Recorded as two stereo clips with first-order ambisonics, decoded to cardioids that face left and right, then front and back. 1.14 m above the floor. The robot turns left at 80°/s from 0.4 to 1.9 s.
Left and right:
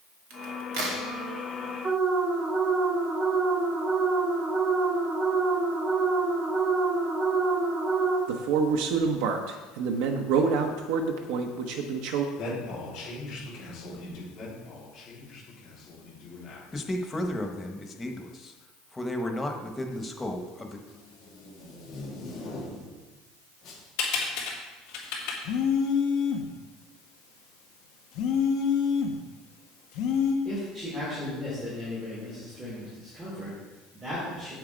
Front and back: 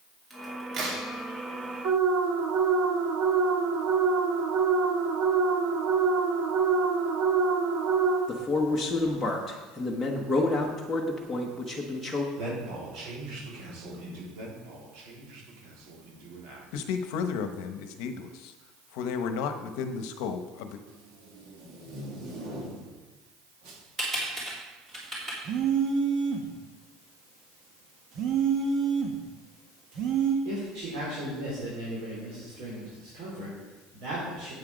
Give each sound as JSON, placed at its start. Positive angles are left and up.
{"t": 0.3, "sound": "a crack", "azimuth_deg": -85, "distance_m": 2.5}
{"t": 1.8, "sound": "an alarm", "azimuth_deg": -155, "distance_m": 1.3}
{"t": 8.3, "sound": "a man speaking", "azimuth_deg": -85, "distance_m": 1.0}
{"t": 12.3, "sound": "a man speaking", "azimuth_deg": 135, "distance_m": 4.5}
{"t": 14.3, "sound": "a man speaking", "azimuth_deg": 160, "distance_m": 3.5}
{"t": 16.7, "sound": "a man speaking", "azimuth_deg": 10, "distance_m": 0.9}
{"t": 20.9, "sound": "tape being pulled", "azimuth_deg": 140, "distance_m": 2.5}
{"t": 24.0, "sound": "typing on a keyboard", "azimuth_deg": 100, "distance_m": 3.5}
{"t": 25.4, "sound": "a phone buzzing", "azimuth_deg": 130, "distance_m": 1.2}
{"t": 30.4, "sound": "a man speaking", "azimuth_deg": -170, "distance_m": 4.0}